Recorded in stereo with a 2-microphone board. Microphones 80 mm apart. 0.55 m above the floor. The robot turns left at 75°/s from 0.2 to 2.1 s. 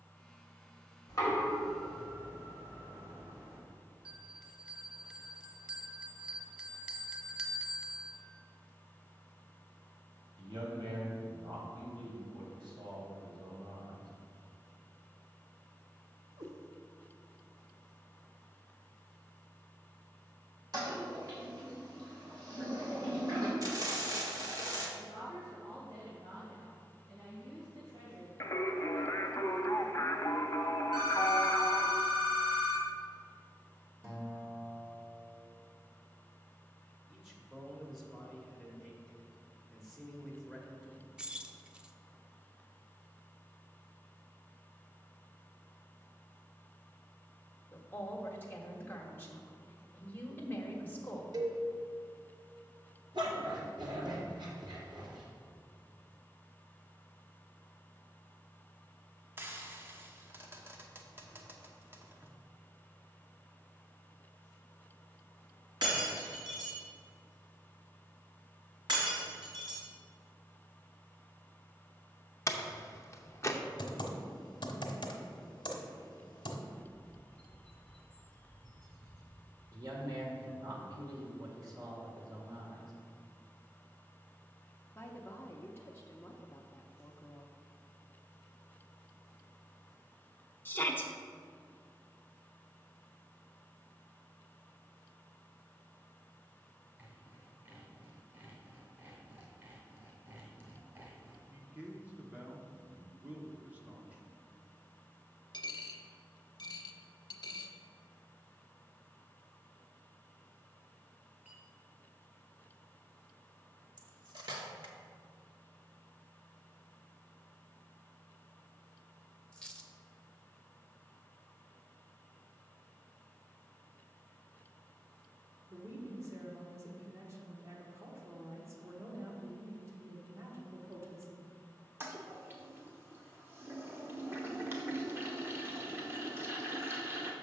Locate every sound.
1.1 s knocking: 45° left (ahead or behind), 2.5 m; by 3.6 s 25° right (ahead or behind), 2.5 m
4.0 s a bell: 10° right (ahead or behind), 1.1 m
10.4 s a man speaking: 70° right (ahead or behind), 2.5 m
16.4 s a cat meowing: 60° right (ahead or behind), 2.5 m
20.7 s a toilet flushing: 55° right (ahead or behind), 2.5 m
23.6 s frying: 50° right (ahead or behind), 1.5 m
25.0 s a woman speaking: 55° right (ahead or behind), 2.5 m
28.4 s singing: 40° left (ahead or behind), 0.5 m
30.9 s a phone ringing: 80° right, 2 m
34.0 s a guitar: 40° right (ahead or behind), 2 m
37.1 s a man speaking: 5° right (ahead or behind), 1.4 m
41.2 s keys jangling: 10° right (ahead or behind), 0.5 m
47.7 s a woman speaking: 25° left (ahead or behind), 1.4 m
51.3 s a cowbell: 60° right (ahead or behind), 1.0 m
53.1 s a dog barking: 65° right (ahead or behind), 3 m
59.4 s frying: 30° right (ahead or behind), 0.9 m
65.8 s breaking glass: 70° right (ahead or behind), 3 m
72.5 s a door slam: 35° left (ahead or behind), 0.6 m
73.8 s typing on a keyboard: 85° left, 1.0 m
76.8 s a bird: 55° right (ahead or behind), 2 m
79.7 s a man speaking: 55° right (ahead or behind), 1.9 m
85.0 s a woman speaking: 25° left (ahead or behind), 0.7 m
90.7 s a shout: 25° left (ahead or behind), 0.8 m
97.0 s sawing: 30° right (ahead or behind), 1.9 m
101.5 s a man speaking: 20° right (ahead or behind), 1.1 m
105.5 s a dropped coin: 60° left (ahead or behind), 0.6 m
111.5 s a clink: 15° right (ahead or behind), 3 m
114.0 s cutlery clinking: 70° right (ahead or behind), 1.0 m
119.5 s a dropped coin: 10° left (ahead or behind), 0.8 m
125.7 s a woman speaking: 35° right (ahead or behind), 1.5 m
132.0 s a toilet flushing: 30° right (ahead or behind), 1.0 m